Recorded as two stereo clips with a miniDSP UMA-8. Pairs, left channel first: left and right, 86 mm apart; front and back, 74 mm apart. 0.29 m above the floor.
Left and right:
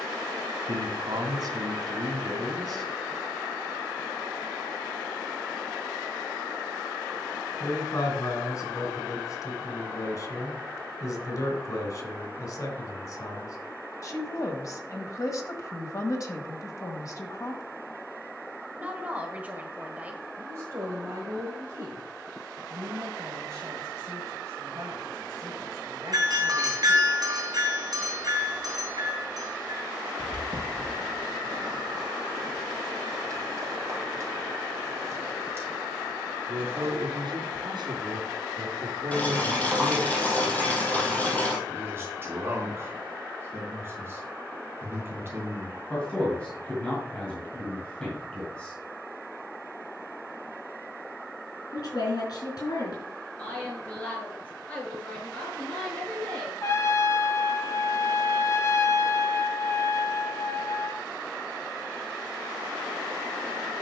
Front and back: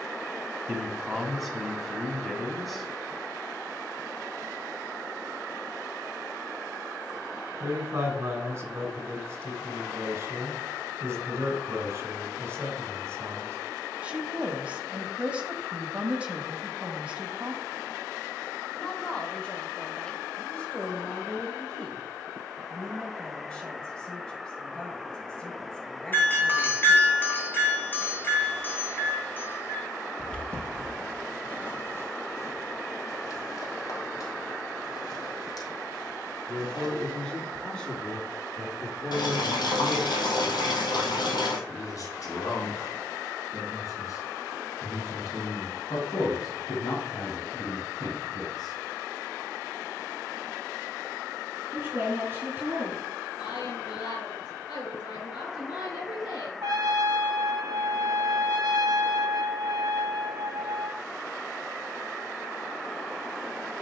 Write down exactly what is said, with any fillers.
He promised him three days. thirty-five miles above the Big Sticky Glacier is the Dirt Glacier, the second in size. She rose and pressed a cube on the table before Mister Potter. Not at all, rejoined Thorndyke. You stole my golden key. You like my little shards of sutures and bonds and seals and rabbit hiding too. Therefore, it is impossible that before he is drunk, said Alphys. And he continued. Carcoris could not find the key, can't guess. Which way has she turned? I am glad of it. I will drive you out in mine every day.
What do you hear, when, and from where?
0.7 s a man speaking: 90° right, 1.9 m
7.6 s a man speaking: 130° left, 2 m
14.0 s a woman speaking: 115° left, 1.5 m
18.8 s a woman speaking: 50° right, 1.5 m
20.4 s a woman speaking: 70° right, 1.6 m
26.1 s a doorbell: 60° right, 3 m
30.2 s footsteps: 80° right, 2 m; by 37.3 s 20° right, 4.5 m
36.5 s a man speaking: 80° right, 2.5 m
39.1 s boiling: 20° left, 2 m
41.7 s a man speaking: 30° right, 3 m
45.9 s a man speaking: 15° left, 2.5 m
51.7 s a woman speaking: 120° left, 4 m
53.4 s a woman speaking: 15° left, 4 m
56.6 s a trumpet: 140° left, 1.9 m